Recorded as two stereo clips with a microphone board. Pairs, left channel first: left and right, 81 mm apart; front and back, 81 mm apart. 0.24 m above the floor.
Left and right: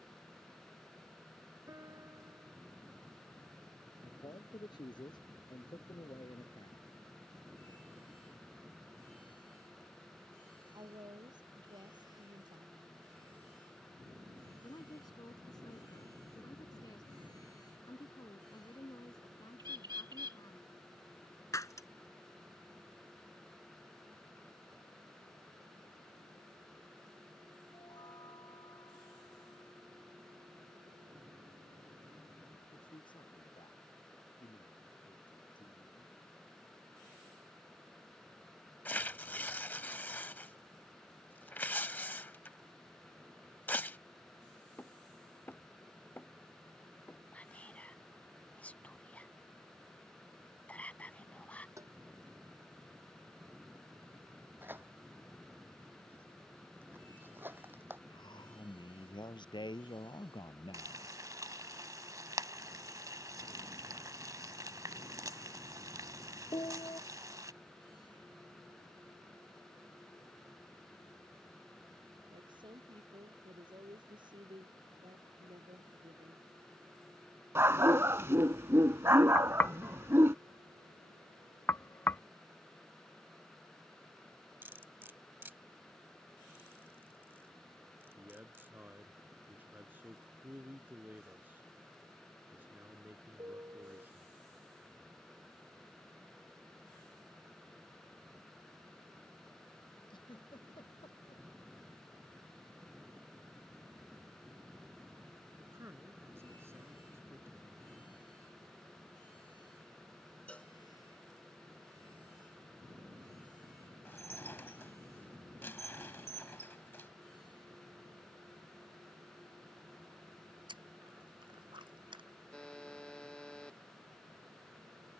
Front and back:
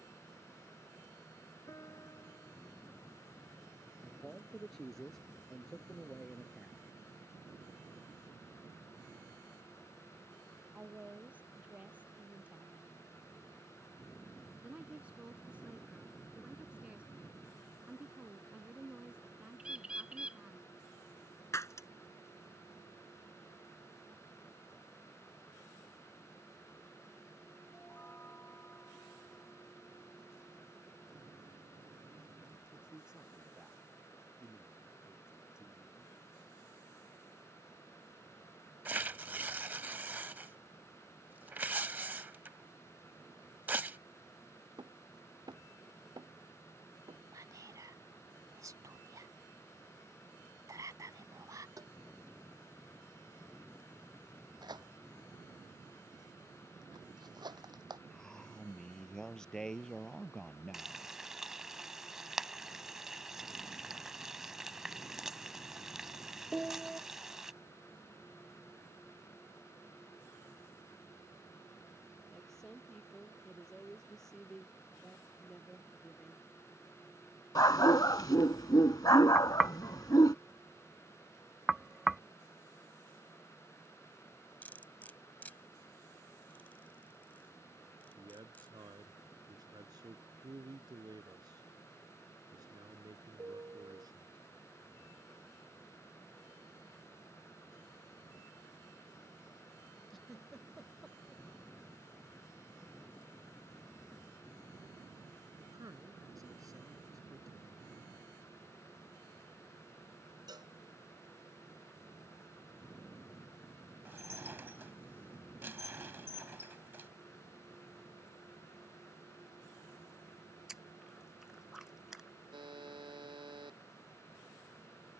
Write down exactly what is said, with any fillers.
Pause for the cheeses and put them away in a pan. Arroz, dress, pimentão. When I did stalk the snowflake, it was a scarce thing, and because I recognized a fancy attack in the pan. What are you talking about? You know, those days are all gone now. Like some people, it is always receiving but never giving. The ebb tide, which had so cruelly delayed us, is now making reparation. The Colonel has himself returned.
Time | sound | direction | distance
1.7 | a piano | 45° right | ?
4.0 | a man speaking | 85° left | ?
10.7 | a woman speaking | 110° right | ?
14.6 | a woman speaking | 110° left | ?
19.6 | a bird | 105° right | ?
21.5 | breaking glass | 50° left | ?
27.7 | a chime | 65° left | ?
31.1 | a microwave | straight behind | ?
32.7 | a man speaking | 100° left | ?
38.9 | tearing paper | 135° left | ?
44.8 | hammering | 155° left | ?
47.3 | whispering | 155° left | ?
51.8 | tapping | 140° right | ?
54.6 | tearing paper | 155° right | ?
58.1 | a man speaking | 80° left | ?
60.7 | frying | 100° right | ?
66.5 | a piano | 95° left | ?
72.3 | a woman speaking | 85° right | ?
77.5 | a dog barking | 35° right | ?
79.3 | knocking | 90° left | ?
84.6 | cutlery clinking | 50° right | ?
88.2 | a man speaking | 155° right | ?
93.4 | a piano | 130° right | ?
100.1 | a giggle | 90° left | ?
105.6 | a man speaking | 145° right | ?
110.5 | a cowbell | 165° left | ?
114.0 | dishes clattering | 135° left | ?
120.7 | chewing | 95° right | ?
122.5 | a buzzer | 170° left | ?